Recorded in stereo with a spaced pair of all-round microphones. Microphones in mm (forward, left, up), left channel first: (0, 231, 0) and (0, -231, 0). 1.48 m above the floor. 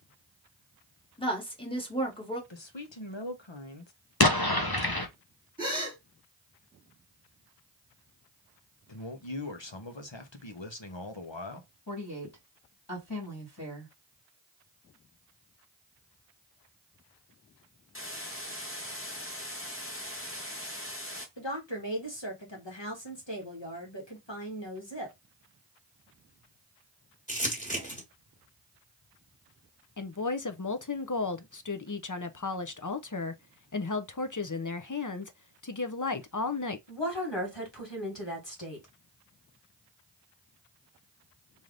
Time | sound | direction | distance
1.2 | a woman speaking | 10° left (ahead or behind) | 1.4 m
2.5 | a woman speaking | 75° left (ahead or behind) | 0.9 m
4.2 | an explosion | 55° left (ahead or behind) | 0.6 m
5.6 | a gasp | 10° right (ahead or behind) | 1.9 m
8.9 | a man speaking | 70° left (ahead or behind) | 0.9 m
11.9 | a woman speaking | 55° left (ahead or behind) | 2 m
17.9 | a hiss | 25° left (ahead or behind) | 0.8 m
21.4 | a woman speaking | 70° left (ahead or behind) | 1.5 m
27.3 | crumpling | 15° left (ahead or behind) | 1.7 m
30.0 | a woman speaking | 45° left (ahead or behind) | 0.5 m
36.9 | a woman speaking | 65° left (ahead or behind) | 1.9 m